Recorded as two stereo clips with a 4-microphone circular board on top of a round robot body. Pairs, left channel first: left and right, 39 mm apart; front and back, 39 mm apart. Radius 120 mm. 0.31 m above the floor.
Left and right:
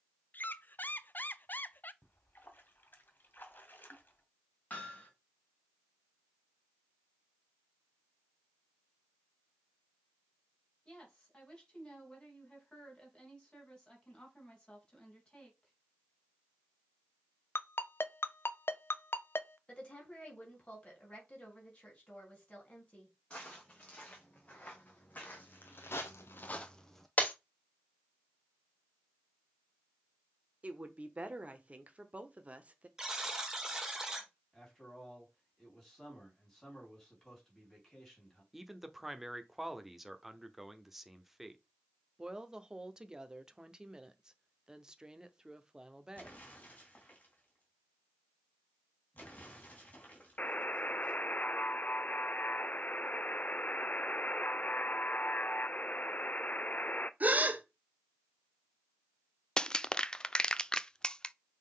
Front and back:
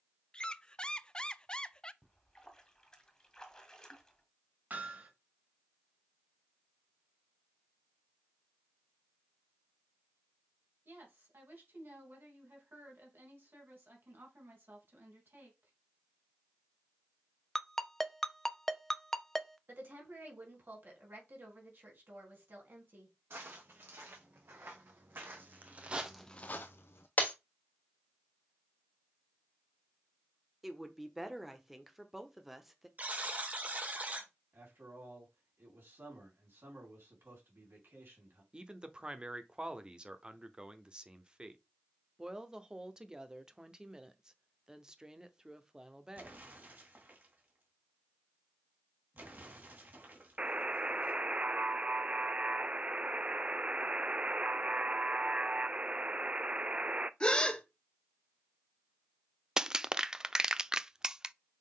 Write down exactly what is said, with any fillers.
Yes, I wish to know whether you have heard of any service I can offer myself to undertake. But the temporary wooden pulpit erected over the church door was still empty. It would be better, I think, for both of us. Th- After all, it was summer, and summer was supposed to be vacation time. Even the primary qualities are undergoing the same fate. Boil the whole together twenty minutes, then strain it through a flannel bag.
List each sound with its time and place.
0.3 s a squeak: 65° left, 0.5 m
2.0 s a splash: 70° left, 1.9 m
4.7 s hammering: 140° left, 4 m
10.8 s a woman speaking: 160° left, 3.5 m
17.6 s a ringtone: 80° left, 0.6 m
19.7 s a woman speaking: 150° left, 3.5 m
23.3 s footsteps: 155° left, 3.5 m; by 27.1 s 10° left, 1.0 m
27.2 s breaking glass: 45° left, 1.3 m
30.6 s a woman speaking: 100° right, 1.3 m
33.0 s a buzzer: 160° right, 1.9 m
34.5 s a man speaking: 170° left, 4 m
38.5 s a man speaking: 165° right, 1.0 m
42.2 s a woman speaking: 135° right, 1.0 m
46.1 s an explosion: 140° left, 2.5 m
50.4 s a buzzer: 125° left, 0.6 m
57.2 s a gasp: 60° right, 1.2 m
59.6 s crushing: 130° left, 0.5 m